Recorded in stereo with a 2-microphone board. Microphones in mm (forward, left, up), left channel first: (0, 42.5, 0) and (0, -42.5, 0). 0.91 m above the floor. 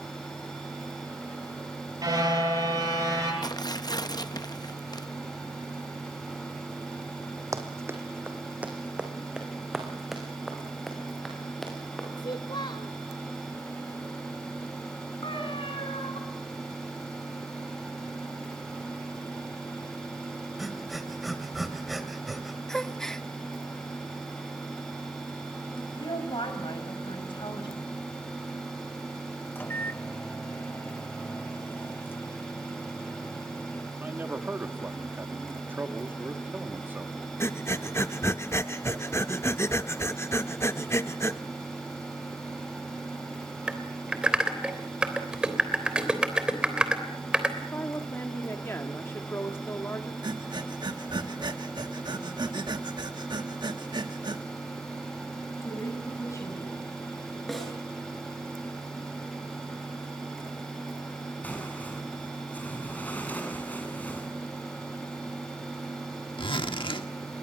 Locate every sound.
2.0 s a car horn: 50° right (ahead or behind), 9.5 m
3.4 s tearing paper: 50° left (ahead or behind), 0.7 m
7.5 s running footsteps: 35° right (ahead or behind), 3 m; by 12.1 s 5° left (ahead or behind), 8 m
12.2 s a child speaking: 60° left (ahead or behind), 3 m
15.2 s a cat meowing: 85° left, 4.5 m
20.6 s breathing: centre (ahead or behind), 2.5 m
22.7 s a gasp: 5° left (ahead or behind), 1.0 m
25.8 s a woman speaking: 70° left (ahead or behind), 5.5 m
29.6 s a microwave: 25° left (ahead or behind), 0.6 m
34.0 s a man speaking: 25° right (ahead or behind), 2 m
37.4 s breathing: 30° left (ahead or behind), 0.8 m
43.7 s typing on a keyboard: 10° right (ahead or behind), 3 m
47.6 s a woman speaking: 30° left (ahead or behind), 1.9 m
50.2 s breathing: 60° right (ahead or behind), 1.6 m
55.6 s a woman speaking: 35° left (ahead or behind), 8 m
57.5 s a snare drum: 5° left (ahead or behind), 8 m
61.4 s tearing paper: 20° left (ahead or behind), 7.5 m
66.4 s a zipper: 80° left, 1.6 m